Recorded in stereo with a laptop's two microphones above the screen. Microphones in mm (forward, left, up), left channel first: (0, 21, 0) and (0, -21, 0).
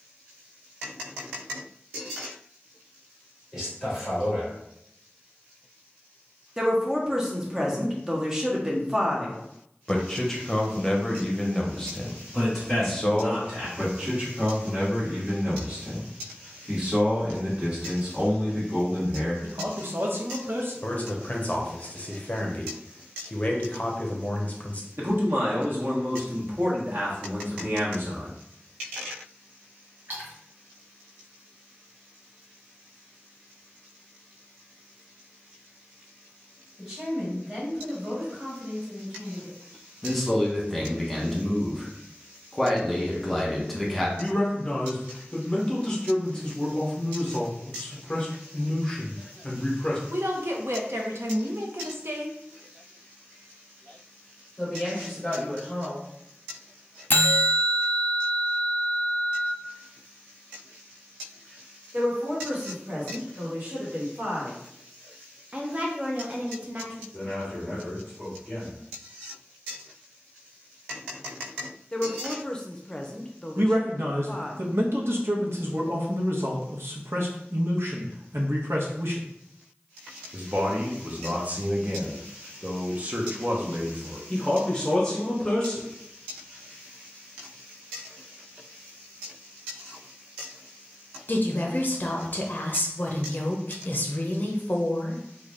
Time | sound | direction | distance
3.5 | a man speaking | 10° right (ahead or behind) | 1.8 m
6.6 | a woman speaking | 10° right (ahead or behind) | 0.7 m
9.9 | a man speaking | 10° left (ahead or behind) | 0.8 m
12.3 | a man speaking | 5° left (ahead or behind) | 1.7 m
13.8 | a man speaking | 25° right (ahead or behind) | 1.6 m
19.4 | a man speaking | 60° right (ahead or behind) | 0.8 m
20.8 | a man speaking | 35° left (ahead or behind) | 0.6 m
25.0 | a man speaking | 60° right (ahead or behind) | 1.1 m
30.1 | a splash | 45° right (ahead or behind) | 1.4 m
36.8 | a woman speaking | 10° right (ahead or behind) | 2.0 m
40.0 | a man speaking | centre (ahead or behind) | 1.1 m
44.2 | a man speaking | 15° left (ahead or behind) | 0.8 m
50.1 | a woman speaking | 70° right (ahead or behind) | 0.7 m
54.6 | a woman speaking | 5° left (ahead or behind) | 1.7 m
57.1 | a bell | 50° left (ahead or behind) | 0.7 m
61.9 | a woman speaking | 35° right (ahead or behind) | 1.2 m
65.5 | a woman speaking | 30° right (ahead or behind) | 0.7 m
67.1 | a man speaking | 15° left (ahead or behind) | 1.4 m
71.9 | a woman speaking | 20° left (ahead or behind) | 0.5 m
73.6 | a man speaking | 75° right (ahead or behind) | 0.8 m
80.3 | a man speaking | 35° right (ahead or behind) | 0.6 m
84.3 | a man speaking | 20° left (ahead or behind) | 0.7 m
91.3 | a woman speaking | 45° left (ahead or behind) | 0.6 m